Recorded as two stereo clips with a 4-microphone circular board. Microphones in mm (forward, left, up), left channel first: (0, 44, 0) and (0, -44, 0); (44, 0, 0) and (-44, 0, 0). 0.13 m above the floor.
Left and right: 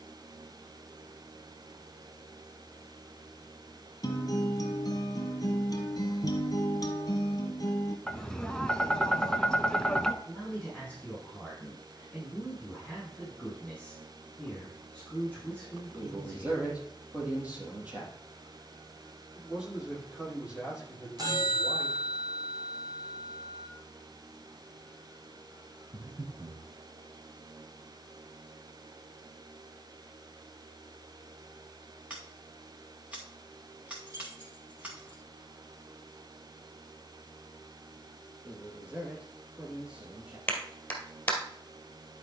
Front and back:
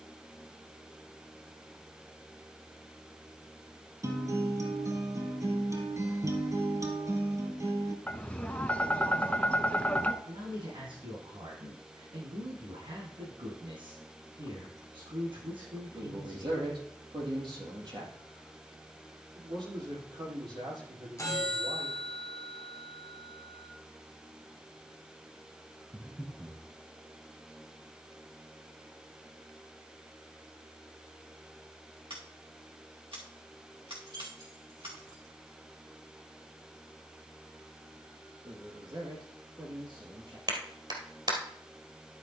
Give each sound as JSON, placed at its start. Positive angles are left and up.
{"t": 4.0, "sound": "a guitar", "azimuth_deg": 130, "distance_m": 1.4}
{"t": 8.1, "sound": "tapping", "azimuth_deg": 30, "distance_m": 0.6}
{"t": 10.2, "sound": "a man speaking", "azimuth_deg": 170, "distance_m": 5.5}
{"t": 15.9, "sound": "a man speaking", "azimuth_deg": -160, "distance_m": 3.5}
{"t": 19.4, "sound": "a man speaking", "azimuth_deg": -170, "distance_m": 5.0}
{"t": 21.2, "sound": "a bell", "azimuth_deg": -55, "distance_m": 2.0}
{"t": 25.9, "sound": "breathing", "azimuth_deg": -125, "distance_m": 2.5}
{"t": 32.1, "sound": "scissors", "azimuth_deg": -165, "distance_m": 2.0}
{"t": 34.1, "sound": "keys jangling", "azimuth_deg": -145, "distance_m": 4.0}
{"t": 38.4, "sound": "a man speaking", "azimuth_deg": -165, "distance_m": 2.0}
{"t": 40.5, "sound": "a clap", "azimuth_deg": 155, "distance_m": 2.0}